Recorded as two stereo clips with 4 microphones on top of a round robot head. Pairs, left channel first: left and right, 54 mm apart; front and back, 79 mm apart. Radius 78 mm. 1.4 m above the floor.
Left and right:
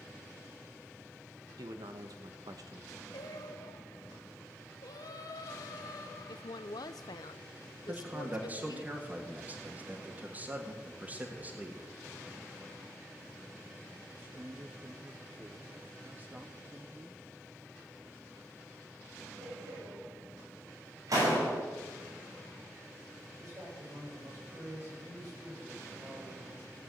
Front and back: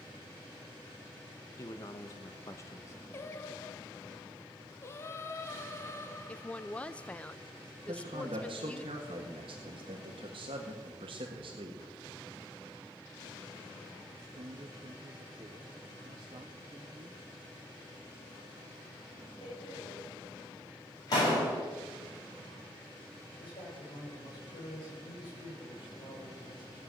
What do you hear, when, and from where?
1.6 s a man speaking: 60° right, 1.2 m
3.1 s singing: 60° left, 1.0 m
6.3 s a woman speaking: 75° left, 0.5 m
7.9 s a man speaking: 155° right, 1.7 m
14.1 s a man speaking: 150° right, 1.1 m
19.4 s a door slam: 50° right, 7 m
23.4 s a man speaking: 35° right, 8 m